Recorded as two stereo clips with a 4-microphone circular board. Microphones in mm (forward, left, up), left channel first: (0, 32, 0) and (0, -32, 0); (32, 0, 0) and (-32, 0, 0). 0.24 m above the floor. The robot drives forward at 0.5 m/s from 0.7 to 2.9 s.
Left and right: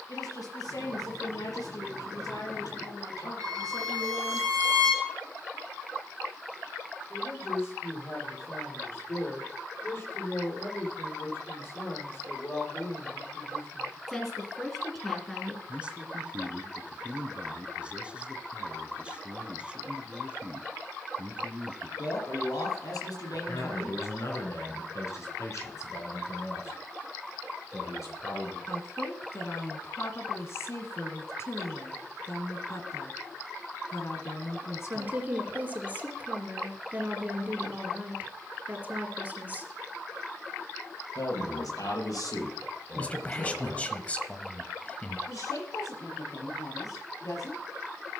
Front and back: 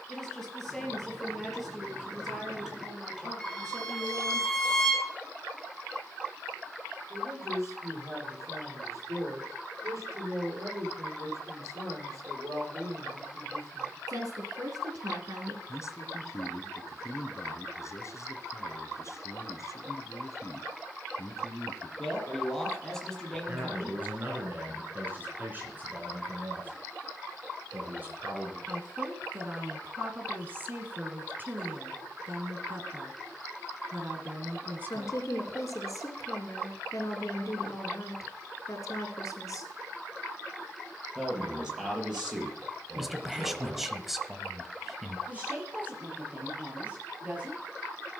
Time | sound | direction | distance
0.1 | a woman speaking | 85° left | 6 m
3.4 | a violin | 75° right | 2.5 m
7.1 | a man speaking | 140° left | 7 m
14.1 | a woman speaking | straight behind | 3.5 m
15.7 | a man speaking | 20° right | 1.8 m
22.0 | a man speaking | 85° left | 6 m
23.3 | a man speaking | 125° left | 3.5 m
28.7 | a woman speaking | 125° left | 2 m
34.9 | a woman speaking | 30° right | 3.5 m
41.1 | a man speaking | 100° left | 5.5 m
43.0 | a man speaking | 100° left | 1.2 m
45.3 | a woman speaking | 115° left | 6.5 m